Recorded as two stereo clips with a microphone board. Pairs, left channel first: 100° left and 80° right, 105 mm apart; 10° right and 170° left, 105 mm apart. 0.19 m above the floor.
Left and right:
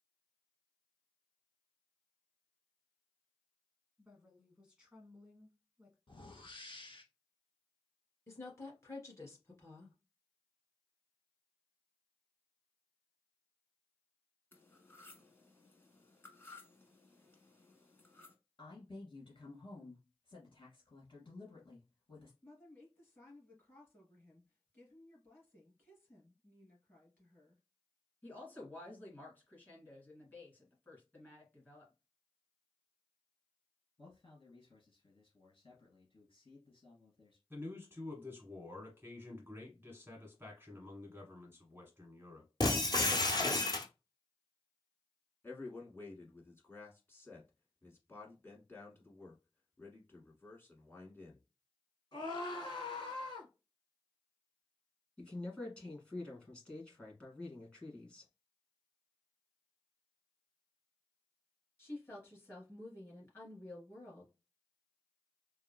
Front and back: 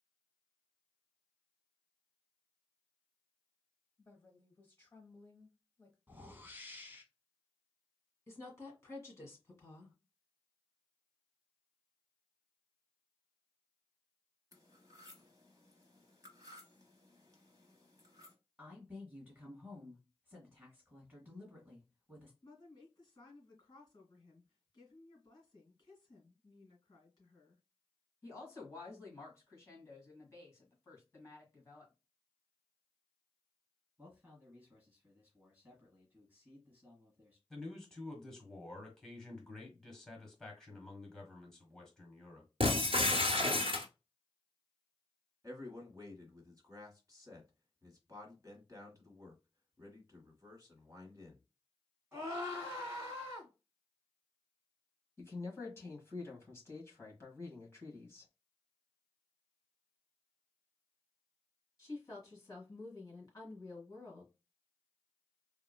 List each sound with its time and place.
4.0 s a woman speaking: 20° right, 1.0 m
6.1 s a whoosh: 105° left, 0.7 m
8.3 s a woman speaking: 45° left, 1.7 m
14.5 s cutlery clinking: 150° left, 0.9 m
18.6 s a woman speaking: 90° left, 1.8 m
22.4 s a woman speaking: 35° left, 2.5 m
28.2 s a woman speaking: 35° left, 1.9 m
34.0 s a man speaking: 100° left, 1.7 m
37.5 s a man speaking: 90° right, 1.2 m
42.6 s breaking glass: 150° left, 1.0 m
45.4 s a man speaking: 150° left, 1.2 m
52.1 s a scream: 100° left, 1.5 m
55.2 s a man speaking: 30° left, 1.5 m
61.8 s a woman speaking: 40° left, 2.5 m